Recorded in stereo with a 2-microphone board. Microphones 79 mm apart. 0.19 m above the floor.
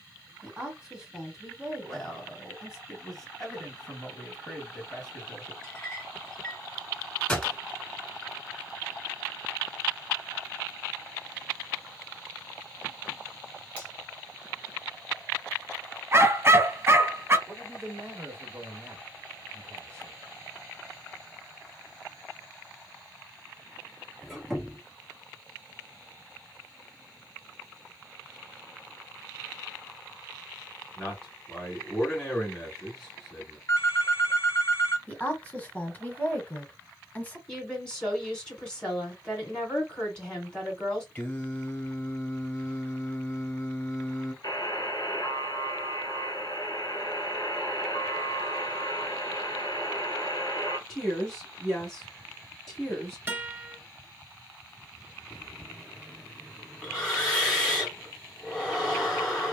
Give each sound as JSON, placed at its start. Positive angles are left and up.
{"t": 0.4, "sound": "a woman speaking", "side_deg": -10, "distance_m": 1.6}
{"t": 1.8, "sound": "a man speaking", "side_deg": 5, "distance_m": 1.3}
{"t": 5.6, "sound": "a clink", "side_deg": 10, "distance_m": 1.5}
{"t": 7.3, "sound": "a gunshot", "side_deg": 10, "distance_m": 0.9}
{"t": 13.8, "sound": "a finger snap", "side_deg": 20, "distance_m": 1.2}
{"t": 16.1, "sound": "a dog barking", "side_deg": -35, "distance_m": 0.5}
{"t": 17.5, "sound": "a man speaking", "side_deg": -35, "distance_m": 1.2}
{"t": 24.2, "sound": "a squeak", "side_deg": 0, "distance_m": 1.3}
{"t": 31.0, "sound": "a man speaking", "side_deg": 5, "distance_m": 1.8}
{"t": 33.7, "sound": "a phone ringing", "side_deg": 45, "distance_m": 1.7}
{"t": 35.1, "sound": "a woman speaking", "side_deg": 20, "distance_m": 1.0}
{"t": 37.5, "sound": "a woman speaking", "side_deg": 10, "distance_m": 2.0}
{"t": 41.1, "sound": "singing", "side_deg": 20, "distance_m": 0.9}
{"t": 44.4, "sound": "a buzzer", "side_deg": 55, "distance_m": 1.5}
{"t": 50.9, "sound": "a woman speaking", "side_deg": 5, "distance_m": 1.6}
{"t": 53.3, "sound": "a guitar", "side_deg": -25, "distance_m": 1.2}
{"t": 55.3, "sound": "breathing", "side_deg": 10, "distance_m": 2.0}